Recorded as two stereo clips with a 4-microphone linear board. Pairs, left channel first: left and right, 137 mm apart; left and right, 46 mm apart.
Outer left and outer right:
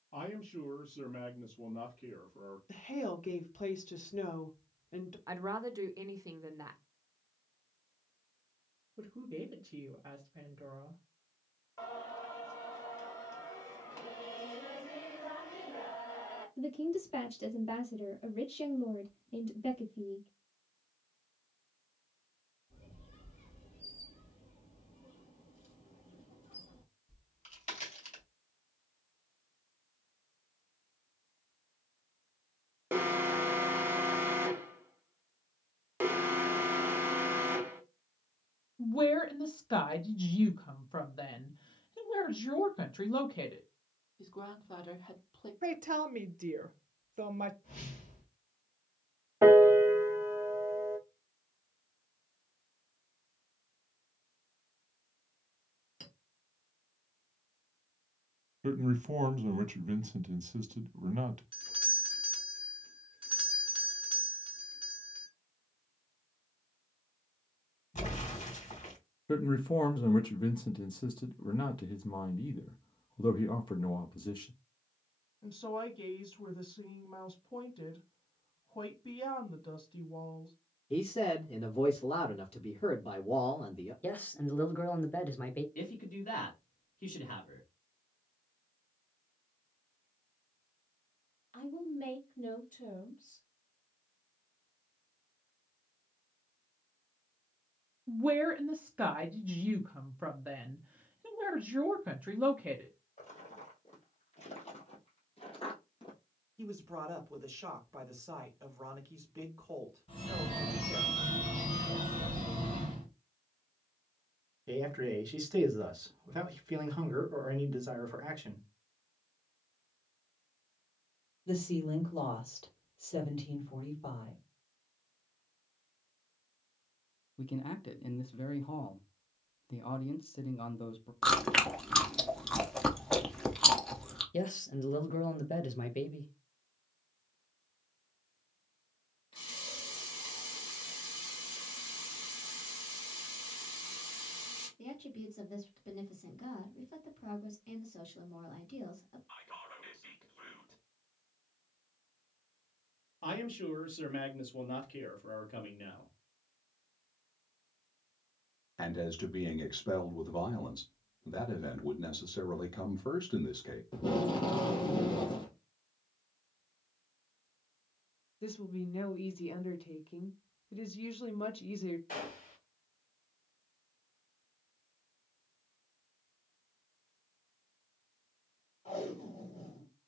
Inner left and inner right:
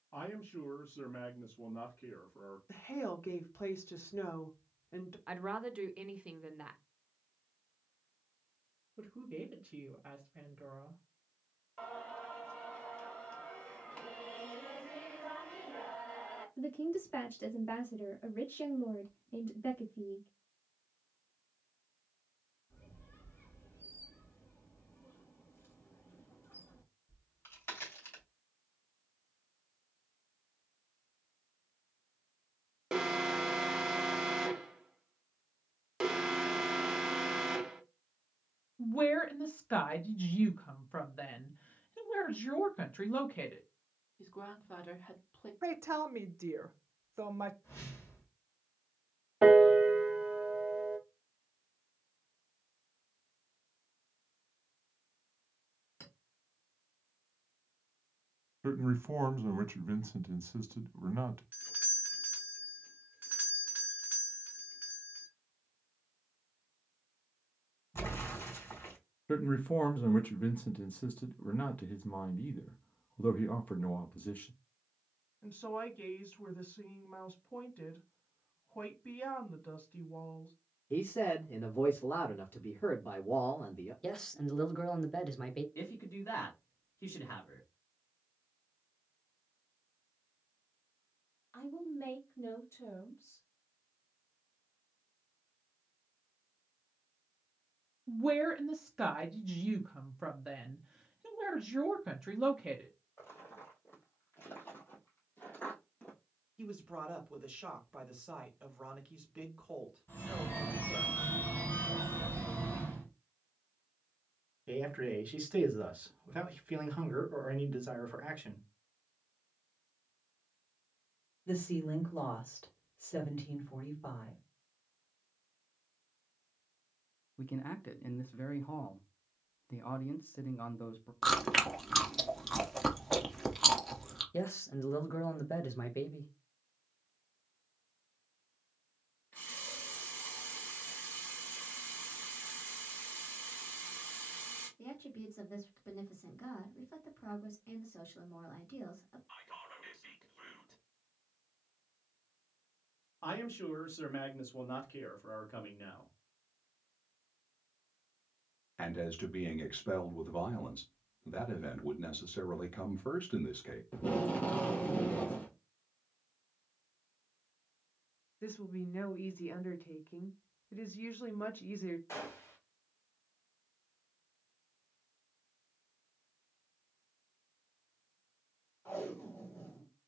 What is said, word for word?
I am sure Sir Magnus will not care for The hail gave place to snow, and I'd rather do anything than that. But who gave it to you? Asked Pandora. The king dispatched as ambassador a rich young lord named Bécafigue. Where in the sky did you come from then? And where is your country located? His grandfather had plicked. Pray tell me, dear, so much. Certain reforms on which Vincent insisted were not. Certain reforms on which Vincent insisted were not to his mind either, although he offered no opposition. And so I gazed where the Singing Mouse pointed, quite beyond the dusty walls. He said, in a voice loud enough to be heard by Wall and the... Yes, and the little girl on the bed is my baby. If he could do that, he should have her. I will make no terms. Where in the sky did you come from then? And where is your country located? He was brought up with a shock by the sight of Ronicky's big colt held in the hip. Day after day, she stays thus, without feeling hunger or any desire for action. The Sea Link lost, seventeen forty-five. We can act it in this very hall. The audience sitting on those... Yes, and the little girl on the bed is my baby. The attributes of this beneficent god reflect the progress and the social and moral ideals of... My God, speak flute. I am sure Sir Magnus will not care for our coming now. And as to being expelled with violence, that event would necessarily come first in this case. This will be no easy undertaking. It is usually much easier.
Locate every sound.
0.1 s a man speaking: 70° left (ahead or behind), 1.8 m
2.7 s a woman speaking: 65° left (ahead or behind), 0.9 m
5.3 s a woman speaking: 25° right (ahead or behind), 0.6 m
9.0 s a woman speaking: 30° right (ahead or behind), 1.3 m
11.8 s singing: 25° left (ahead or behind), 2 m
16.6 s a woman speaking: 50° left (ahead or behind), 1.6 m
22.7 s a squeak: 60° left (ahead or behind), 2.5 m
27.1 s a crack: 65° left (ahead or behind), 1.9 m
32.9 s an alarm: 15° right (ahead or behind), 0.7 m
38.8 s a woman speaking: 35° left (ahead or behind), 0.8 m
44.2 s a woman speaking: 35° left (ahead or behind), 0.9 m
45.6 s a woman speaking: 70° right (ahead or behind), 0.5 m
47.6 s a whoosh: 80° left, 1.9 m
49.4 s a piano: 20° right (ahead or behind), 0.8 m
56.0 s a clink: 65° left (ahead or behind), 1.4 m
58.6 s a man speaking: 65° right (ahead or behind), 0.7 m
61.5 s a doorbell: 40° right (ahead or behind), 0.8 m
67.9 s an explosion: 70° left (ahead or behind), 3 m
69.3 s a man speaking: 35° left (ahead or behind), 0.5 m
75.4 s a woman speaking: 35° left (ahead or behind), 1.2 m
80.9 s a man speaking: 45° left (ahead or behind), 1.9 m
84.0 s a man speaking: 10° left (ahead or behind), 0.9 m
85.8 s a man speaking: 80° left, 1.5 m
91.5 s a woman speaking: 70° left (ahead or behind), 1.9 m
98.1 s a woman speaking: 10° right (ahead or behind), 0.6 m
103.2 s footsteps: 65° left (ahead or behind), 2.5 m; by 106.2 s 35° left (ahead or behind), 1.9 m
106.6 s a man speaking: 25° right (ahead or behind), 1.6 m
110.1 s a phone ringing: 50° left (ahead or behind), 3 m
114.7 s a man speaking: 30° right (ahead or behind), 1.5 m
121.5 s a woman speaking: 45° left (ahead or behind), 2.5 m
127.4 s a man speaking: 45° left (ahead or behind), 0.7 m
131.2 s chewing: 5° left (ahead or behind), 0.7 m
134.3 s a man speaking: 65° left (ahead or behind), 0.7 m
139.3 s a running tap: 40° left (ahead or behind), 2.5 m
144.8 s a woman speaking: 60° left (ahead or behind), 2 m
149.3 s whispering: 10° left (ahead or behind), 0.8 m
153.2 s a man speaking: 80° left, 1.6 m
158.8 s a man speaking: 30° left (ahead or behind), 1.2 m
163.9 s tape being pulled: 35° left (ahead or behind), 1.1 m
168.4 s a woman speaking: 45° left (ahead or behind), 0.7 m
172.1 s a gunshot: 85° left, 2.5 m
178.8 s tape being pulled: 60° left (ahead or behind), 2.5 m